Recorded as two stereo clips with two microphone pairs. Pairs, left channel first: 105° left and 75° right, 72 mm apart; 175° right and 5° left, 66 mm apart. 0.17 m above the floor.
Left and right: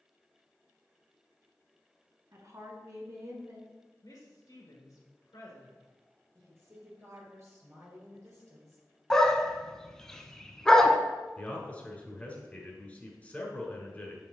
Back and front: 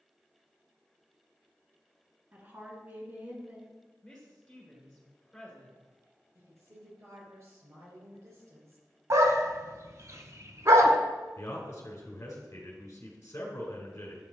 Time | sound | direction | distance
2.3 | a woman speaking | 50° right | 1.7 m
4.0 | a woman speaking | 100° left | 3 m
6.3 | a woman speaking | 30° right | 3 m
9.1 | a dog barking | 25° left | 0.6 m
11.4 | a man speaking | 165° left | 1.3 m